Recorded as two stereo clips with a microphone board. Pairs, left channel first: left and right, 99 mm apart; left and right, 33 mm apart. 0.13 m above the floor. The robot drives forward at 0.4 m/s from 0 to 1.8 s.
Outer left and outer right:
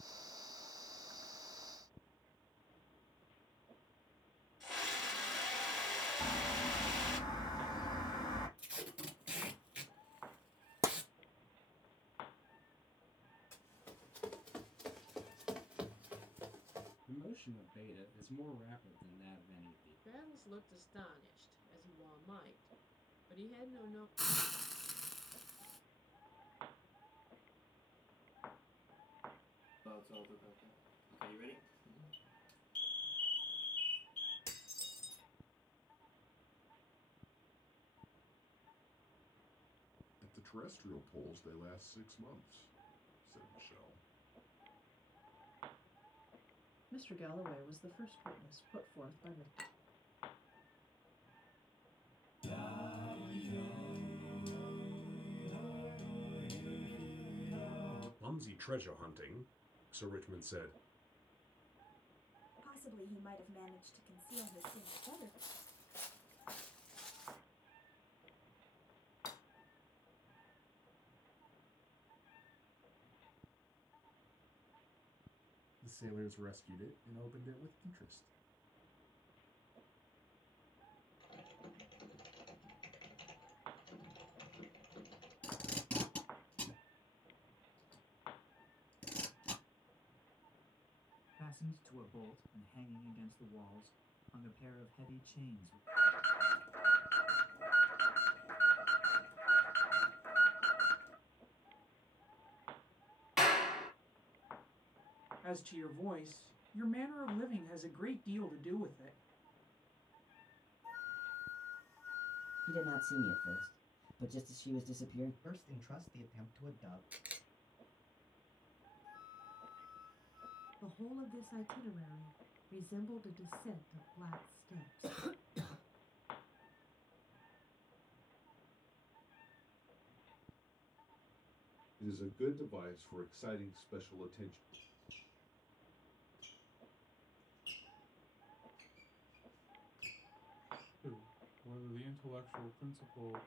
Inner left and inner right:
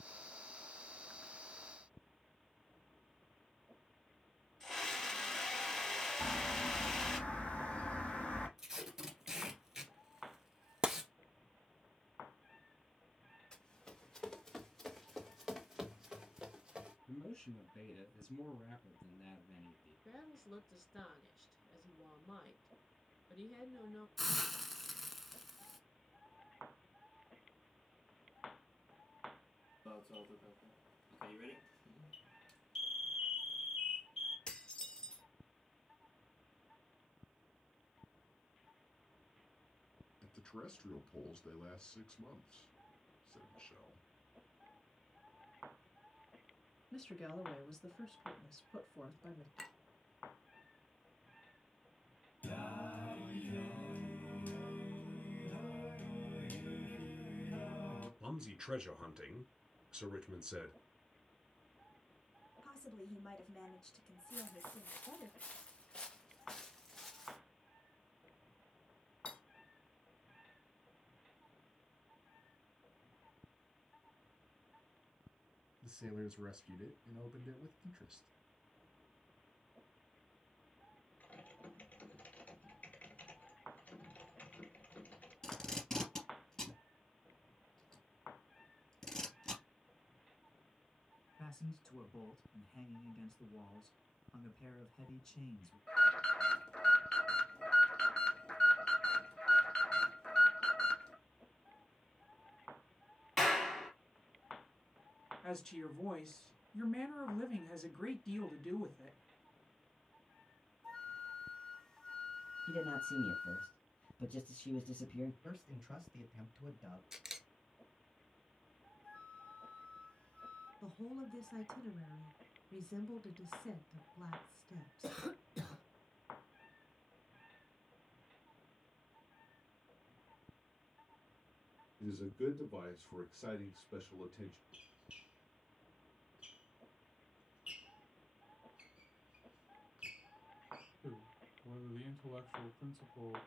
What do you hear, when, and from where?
4.6 s a scream: 5° left (ahead or behind), 2.5 m
6.2 s a bird: 40° left (ahead or behind), 2.5 m
8.6 s tape being pulled: 10° right (ahead or behind), 1.8 m
10.8 s tapping: 30° right (ahead or behind), 0.6 m
13.5 s running footsteps: 25° left (ahead or behind), 2 m; by 17.0 s 30° right (ahead or behind), 1.8 m
17.1 s a man speaking: 15° left (ahead or behind), 3 m
20.1 s a woman speaking: centre (ahead or behind), 1.5 m
24.2 s a hiss: centre (ahead or behind), 0.6 m
29.9 s an alarm: 10° left (ahead or behind), 3.5 m
34.5 s dishes clattering: 25° left (ahead or behind), 2 m
40.2 s a man speaking: 25° left (ahead or behind), 1.5 m
46.9 s a woman speaking: 15° left (ahead or behind), 1.7 m
49.6 s a clink: 10° left (ahead or behind), 1.0 m
52.4 s singing: 60° left (ahead or behind), 1.4 m
58.2 s a man speaking: 20° right (ahead or behind), 1.6 m
62.6 s a woman speaking: 20° left (ahead or behind), 1.8 m
64.3 s footsteps: 80° left, 0.8 m; by 67.4 s 5° left (ahead or behind), 1.5 m
69.2 s cutlery clinking: 30° left (ahead or behind), 2.5 m
75.8 s a man speaking: 25° right (ahead or behind), 1.5 m
81.2 s typing on a keyboard: 50° left (ahead or behind), 1.3 m
85.4 s tape being pulled: 15° left (ahead or behind), 3 m
91.4 s a man speaking: 15° left (ahead or behind), 1.1 m
95.9 s an alarm: 25° left (ahead or behind), 1.7 m
103.4 s a clap: centre (ahead or behind), 2 m
105.4 s a woman speaking: 10° left (ahead or behind), 1.7 m
110.8 s a flute: 20° left (ahead or behind), 2 m
112.7 s a man speaking: 35° left (ahead or behind), 3 m
115.4 s a man speaking: 5° right (ahead or behind), 2.5 m
117.1 s a camera shutter: 15° right (ahead or behind), 0.7 m
119.0 s a flute: 40° left (ahead or behind), 2.5 m
120.8 s a woman speaking: 20° left (ahead or behind), 1.1 m
125.0 s a cough: 5° right (ahead or behind), 1.0 m
132.0 s a man speaking: 5° left (ahead or behind), 2 m
134.7 s a squeak: 30° right (ahead or behind), 1.0 m
141.0 s a man speaking: centre (ahead or behind), 2.5 m